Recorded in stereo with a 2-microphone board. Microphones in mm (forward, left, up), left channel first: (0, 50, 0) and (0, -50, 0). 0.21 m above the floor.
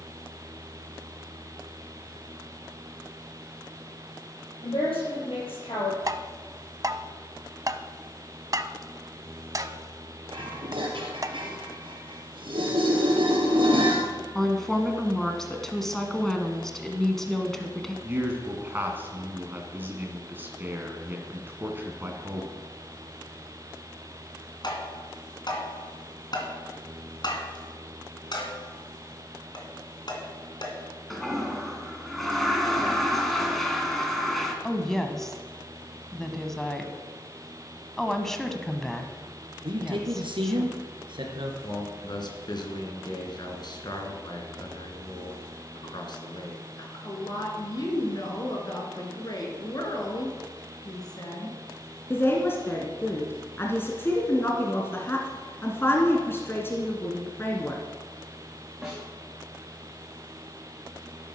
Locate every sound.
4.6 s a woman speaking: 75° left (ahead or behind), 6 m
6.1 s tapping: 40° right (ahead or behind), 0.7 m
10.3 s dishes clattering: 70° right (ahead or behind), 3.5 m
14.3 s a woman speaking: 5° left (ahead or behind), 1.7 m
18.0 s a man speaking: 20° right (ahead or behind), 2 m
24.6 s tapping: 50° left (ahead or behind), 2.5 m
31.1 s a toilet flushing: centre (ahead or behind), 2.5 m
34.6 s a woman speaking: 5° left (ahead or behind), 1.6 m
39.6 s a man speaking: 65° right (ahead or behind), 3 m
41.6 s a man speaking: 50° left (ahead or behind), 2.5 m
46.8 s a woman speaking: 45° left (ahead or behind), 3.5 m
52.1 s a woman speaking: 25° left (ahead or behind), 2 m
58.8 s a snare drum: 5° right (ahead or behind), 5.5 m